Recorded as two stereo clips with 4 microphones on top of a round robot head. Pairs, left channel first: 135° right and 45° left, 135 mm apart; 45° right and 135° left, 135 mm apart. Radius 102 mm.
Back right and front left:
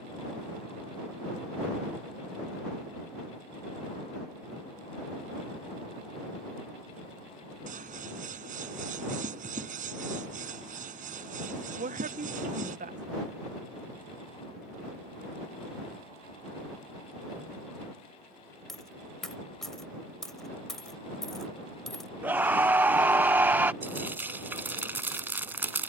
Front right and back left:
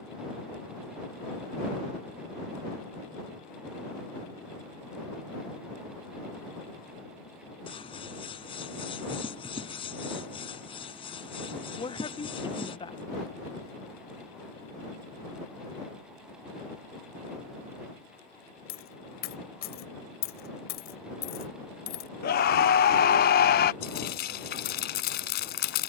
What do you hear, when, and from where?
7.7 s scissors: 10° left
11.8 s a woman speaking: 15° left
18.7 s a dropped coin: 50° right
22.2 s a scream: 35° right
23.8 s frying: 35° right